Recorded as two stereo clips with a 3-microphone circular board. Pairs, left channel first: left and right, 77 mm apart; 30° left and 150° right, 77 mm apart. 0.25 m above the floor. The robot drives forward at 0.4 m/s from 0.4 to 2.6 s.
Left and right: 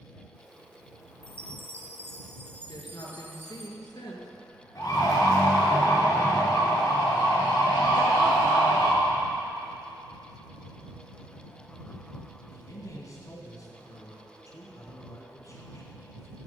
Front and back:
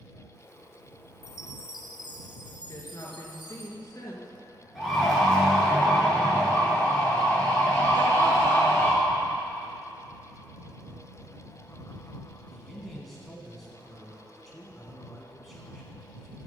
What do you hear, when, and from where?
1.2 s a chime: 140° right, 1.3 m; by 3.7 s 150° right, 1.7 m
2.7 s a woman speaking: 75° left, 4 m
4.8 s a siren: 120° left, 5 m; by 8.9 s 90° left, 6.5 m
12.5 s a man speaking: 120° left, 2.5 m